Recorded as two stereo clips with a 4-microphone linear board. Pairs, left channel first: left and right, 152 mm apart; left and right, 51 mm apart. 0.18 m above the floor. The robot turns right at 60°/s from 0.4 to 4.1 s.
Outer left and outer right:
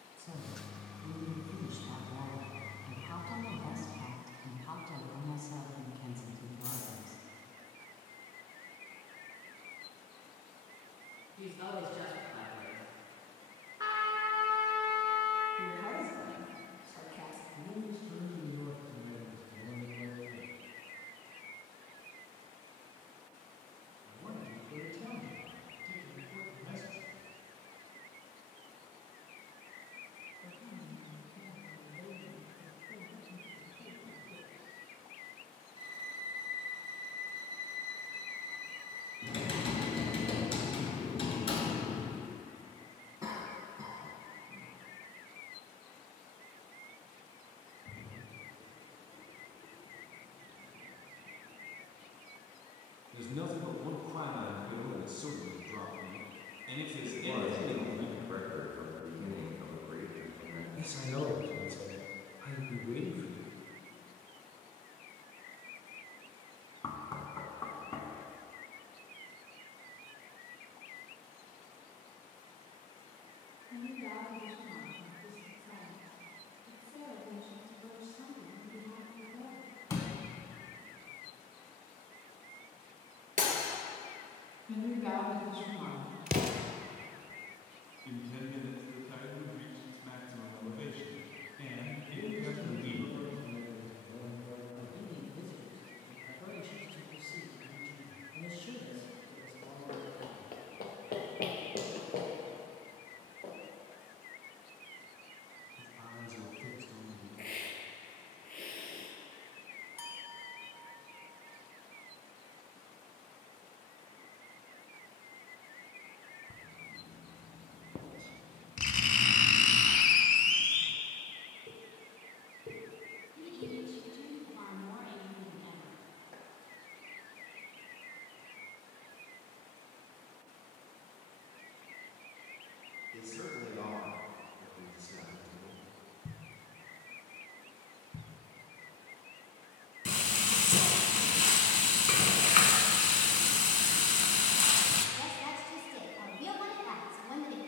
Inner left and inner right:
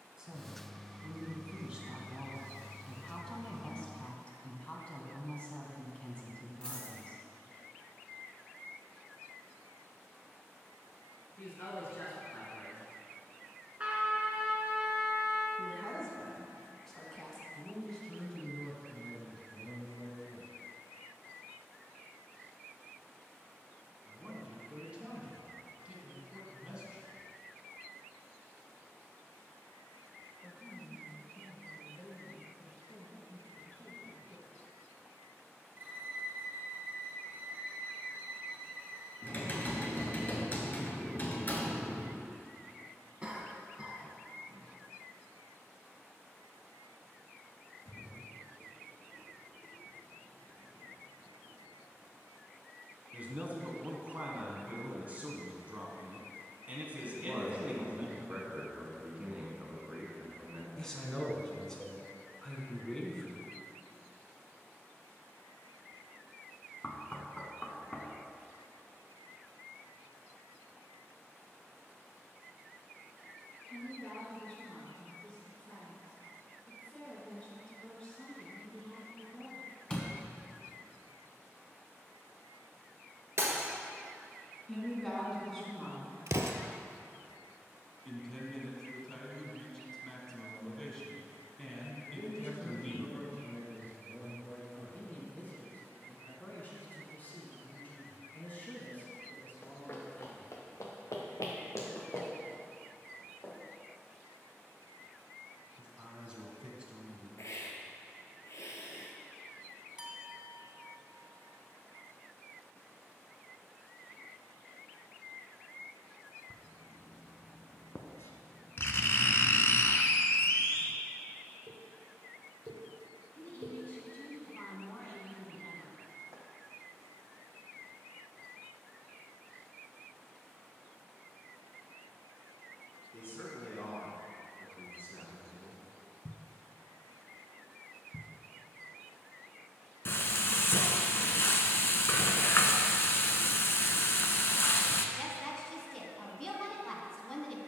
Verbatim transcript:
So, we will finish our walk and hopped on the bus packed and hopped out on myself in Kensington Gardens. He's always justified. Your husband, sarcastic. I'm just trying to New York and live. I wonder if you're going to tell me. Take an important message. There's nothing but one crime on the hill that suddenly dropped me. And it's his record from the beginning of the great gentleman. Yes, I know, he said. I have been waiting for you. Henry bowed his mind and kissed Frank, but Sarah mentioned there was something he did not know. Henry bowed his mind. In ten minutes, the tide would reach its maximum elevation, and it would have to leave. They certainly are, agreed Sam. Yes, that's just it. A real one at last. One that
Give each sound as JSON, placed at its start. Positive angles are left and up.
{"t": 0.2, "sound": "a woman speaking", "side_deg": -15, "distance_m": 1.1}
{"t": 6.6, "sound": "a dropped coin", "side_deg": 20, "distance_m": 1.7}
{"t": 11.4, "sound": "a woman speaking", "side_deg": 55, "distance_m": 2.5}
{"t": 13.8, "sound": "a trumpet", "side_deg": -25, "distance_m": 1.0}
{"t": 15.6, "sound": "a woman speaking", "side_deg": 10, "distance_m": 1.5}
{"t": 17.6, "sound": "a man speaking", "side_deg": 10, "distance_m": 1.1}
{"t": 24.1, "sound": "a man speaking", "side_deg": -20, "distance_m": 1.5}
{"t": 30.4, "sound": "a woman speaking", "side_deg": 35, "distance_m": 2.5}
{"t": 35.8, "sound": "a violin", "side_deg": -35, "distance_m": 0.9}
{"t": 39.2, "sound": "typing on a keyboard", "side_deg": 40, "distance_m": 1.0}
{"t": 43.2, "sound": "a cough", "side_deg": -25, "distance_m": 1.3}
{"t": 47.9, "sound": "a splash", "side_deg": 60, "distance_m": 1.0}
{"t": 53.1, "sound": "a man speaking", "side_deg": -30, "distance_m": 1.2}
{"t": 57.1, "sound": "a man speaking", "side_deg": -25, "distance_m": 1.3}
{"t": 60.8, "sound": "a man speaking", "side_deg": 10, "distance_m": 1.3}
{"t": 66.8, "sound": "knocking", "side_deg": 25, "distance_m": 1.0}
{"t": 73.7, "sound": "a woman speaking", "side_deg": 20, "distance_m": 2.5}
{"t": 79.9, "sound": "a door slam", "side_deg": 20, "distance_m": 1.3}
{"t": 83.4, "sound": "breaking glass", "side_deg": -60, "distance_m": 1.5}
{"t": 84.7, "sound": "a woman speaking", "side_deg": 10, "distance_m": 1.8}
{"t": 86.3, "sound": "an explosion", "side_deg": -80, "distance_m": 0.5}
{"t": 88.0, "sound": "a man speaking", "side_deg": 10, "distance_m": 1.2}
{"t": 92.1, "sound": "a man speaking", "side_deg": 50, "distance_m": 2.0}
{"t": 94.7, "sound": "a man speaking", "side_deg": 35, "distance_m": 1.6}
{"t": 99.6, "sound": "running footsteps", "side_deg": 40, "distance_m": 1.4}
{"t": 105.8, "sound": "a man speaking", "side_deg": -20, "distance_m": 1.1}
{"t": 107.4, "sound": "a hiss", "side_deg": 75, "distance_m": 1.0}
{"t": 110.0, "sound": "a clink", "side_deg": -15, "distance_m": 0.6}
{"t": 116.5, "sound": "writing", "side_deg": 55, "distance_m": 0.5}
{"t": 121.7, "sound": "a pop", "side_deg": -85, "distance_m": 2.0}
{"t": 123.3, "sound": "a woman speaking", "side_deg": 40, "distance_m": 1.4}
{"t": 126.3, "sound": "chopping", "side_deg": -85, "distance_m": 1.2}
{"t": 133.1, "sound": "a man speaking", "side_deg": 50, "distance_m": 1.6}
{"t": 136.2, "sound": "a thud", "side_deg": 30, "distance_m": 0.6}
{"t": 140.1, "sound": "frying", "side_deg": 55, "distance_m": 0.5}
{"t": 145.2, "sound": "a woman speaking", "side_deg": 15, "distance_m": 1.2}